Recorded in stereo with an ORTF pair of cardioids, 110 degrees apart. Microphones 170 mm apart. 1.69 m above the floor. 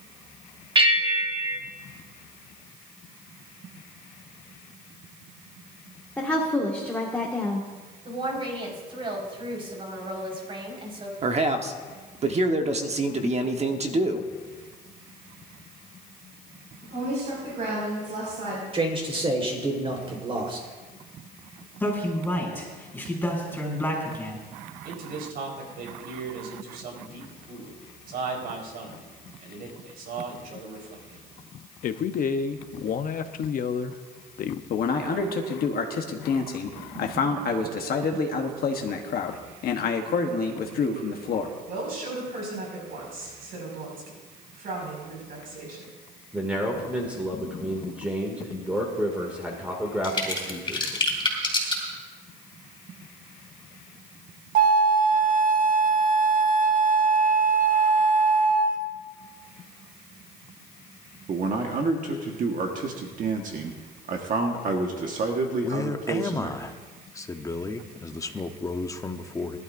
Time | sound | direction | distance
0.8 | a bell | 30° right | 1.4 m
6.2 | a woman speaking | 10° left | 1.9 m
8.1 | a woman speaking | 30° right | 5 m
11.2 | a man speaking | 40° right | 1.3 m
16.8 | a woman speaking | 45° right | 5.5 m
18.7 | a man speaking | 30° right | 4 m
21.8 | a man speaking | 10° left | 6 m
24.9 | a man speaking | 65° right | 4.5 m
31.8 | a man speaking | 55° left | 0.8 m
34.7 | a man speaking | 65° left | 1.1 m
41.7 | a woman speaking | 60° right | 5.5 m
46.3 | a man speaking | 5° right | 2.5 m
50.0 | a crack | 30° left | 4 m
54.5 | a flute | 55° right | 0.6 m
61.3 | a man speaking | 50° right | 1.5 m
65.6 | a man speaking | 20° left | 1.0 m